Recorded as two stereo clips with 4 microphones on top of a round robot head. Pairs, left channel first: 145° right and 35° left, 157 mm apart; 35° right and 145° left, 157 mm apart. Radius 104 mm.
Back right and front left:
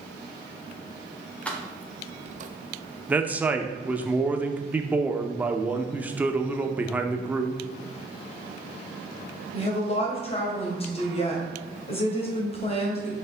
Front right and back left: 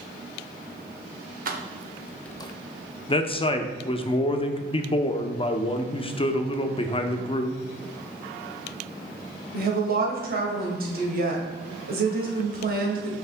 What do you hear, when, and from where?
1.4 s keys jangling: 135° left, 1.2 m; by 2.5 s 15° left, 0.9 m
3.1 s a man speaking: 40° right, 0.9 m
9.5 s a woman speaking: 165° left, 2 m